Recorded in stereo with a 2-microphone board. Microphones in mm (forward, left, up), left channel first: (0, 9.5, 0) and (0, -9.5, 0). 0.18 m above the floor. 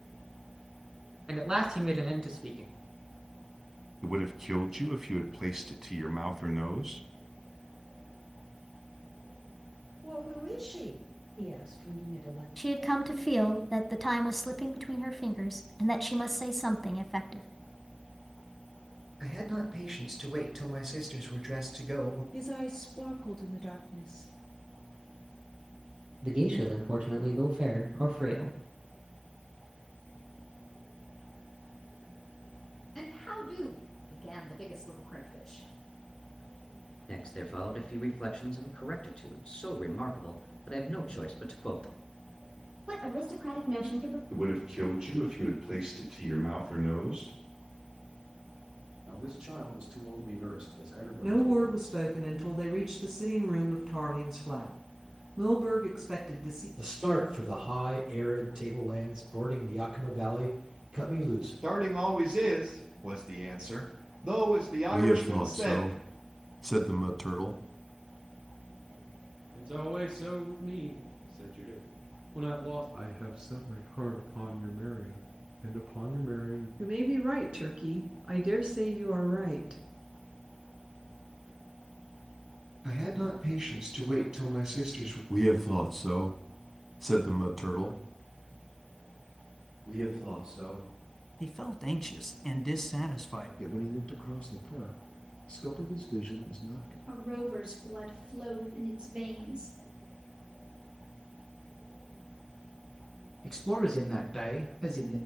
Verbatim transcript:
And at last he made an end to speaking. It would have killed you if you had placed it to your mouth or nose? Well, who is she? He asked, reading it aloud. She had come to feel that the time was slipping between her fingers and that she must say something effective. I had not patience to wait till my sisters were dressed to go. His eyes sparkled in the darkness. The geishas, unfortunately, though fair, are frail. And how do? Began the biggest little crayfish. Next there followed a few reflections and correctitudes, so remarkable that I have no choice but to quote them. What aristocratic notion to... It would have killed you if you had placed it to your mouth or nose? Now this child was too old to be nursed, as everybody... No word was spoken until they reached the sitting room of Tarling's flat. Milburg expected to see... The start for the high, arid tablelands bordering the Yakima Valley cut me loose. Starting always is, was the answer. Though, as the Irishman said... So, said the mud turtle. It's always so with me, said Judith. When I've lost... I have set my heart upon your marrying, and upon your marrying... You may be right, Turkey. I dare say you are right. I had not patience to wait till my sisters... We have thought so, said the mud turtle. We have thought so. He felt anxious and dissatisfied. Yet when he looked across the park, the scope of his vision was not... A rover's blood flowed in its veins. Explorers in that day, as in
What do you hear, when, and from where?
1.3 s a man speaking: 50° right (ahead or behind), 2.5 m
4.0 s a man speaking: 25° right (ahead or behind), 1.2 m
10.0 s a woman speaking: 40° right (ahead or behind), 4.5 m
12.6 s a woman speaking: 5° left (ahead or behind), 1.0 m
19.2 s a man speaking: 30° right (ahead or behind), 3 m
22.3 s a woman speaking: 30° left (ahead or behind), 3.5 m
26.2 s a man speaking: 70° right (ahead or behind), 4.5 m
33.0 s a woman speaking: 20° left (ahead or behind), 2 m
37.1 s a man speaking: 55° left (ahead or behind), 2.5 m
42.9 s a woman speaking: 75° right (ahead or behind), 7 m
44.3 s a man speaking: 55° right (ahead or behind), 6 m
49.1 s a man speaking: 70° right (ahead or behind), 6.5 m
51.2 s a woman speaking: 25° right (ahead or behind), 1.7 m
56.8 s a man speaking: 40° right (ahead or behind), 4.5 m
61.6 s a man speaking: 60° right (ahead or behind), 3.5 m
64.9 s a man speaking: 5° left (ahead or behind), 1.1 m
69.5 s a woman speaking: 75° right (ahead or behind), 5.5 m
72.9 s a man speaking: 40° right (ahead or behind), 1.6 m
76.8 s a woman speaking: 60° right (ahead or behind), 2 m
82.8 s a man speaking: 40° right (ahead or behind), 5.5 m
85.3 s a man speaking: centre (ahead or behind), 1.3 m
89.8 s a man speaking: 50° right (ahead or behind), 6.5 m
91.4 s a man speaking: 25° left (ahead or behind), 1.1 m
93.6 s a man speaking: 65° left (ahead or behind), 4 m
97.1 s a woman speaking: 70° right (ahead or behind), 5 m
103.4 s a man speaking: 25° left (ahead or behind), 2 m